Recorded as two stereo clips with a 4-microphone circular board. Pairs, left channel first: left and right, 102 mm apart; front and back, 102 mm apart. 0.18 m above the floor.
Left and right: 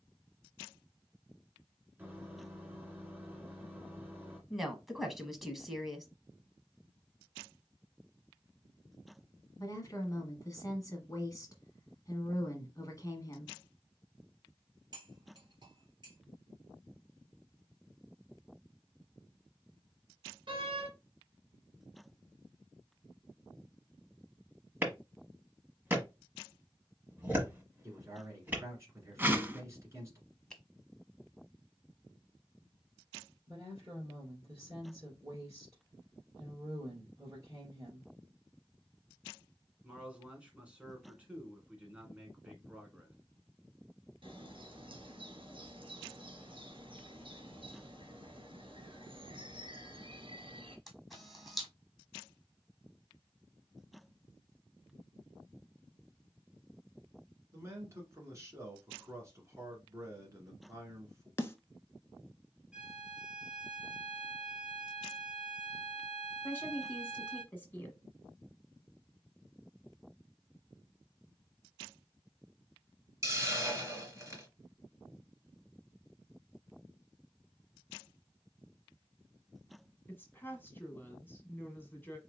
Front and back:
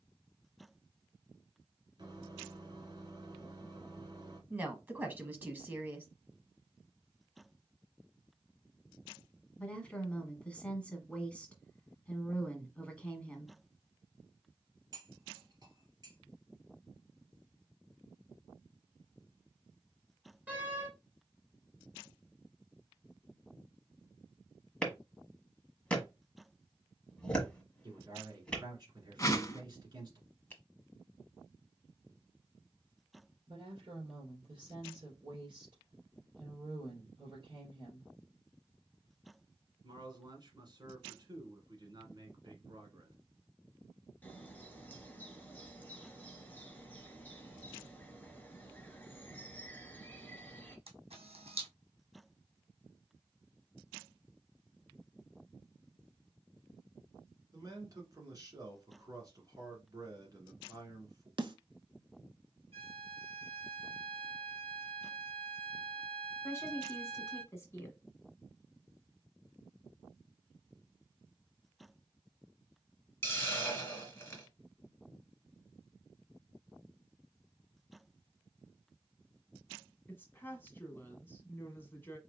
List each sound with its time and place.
2.0 s a microwave: 155° right, 1.7 m
4.5 s a woman speaking: 175° right, 1.0 m
9.6 s a woman speaking: 70° left, 1.4 m
14.9 s cutlery clinking: 135° right, 2 m
20.5 s a door slam: 110° right, 1.9 m
24.8 s a clap: 60° right, 1.3 m
27.8 s a man speaking: 145° right, 2 m
29.2 s a whoosh: 30° right, 0.5 m
30.5 s a finger snap: 25° left, 0.9 m
33.5 s a woman speaking: 140° right, 2.5 m
39.8 s a man speaking: 165° right, 1.7 m
44.2 s a bird: 75° right, 1.5 m
50.9 s a camera shutter: straight behind, 1.5 m
57.5 s a man speaking: 140° right, 2 m
61.4 s a snare drum: 155° left, 0.7 m
62.7 s a violin: 170° right, 0.8 m
66.4 s a woman speaking: 35° left, 1.4 m
73.2 s a hiss: 50° right, 1.7 m
80.1 s a woman speaking: 45° left, 1.3 m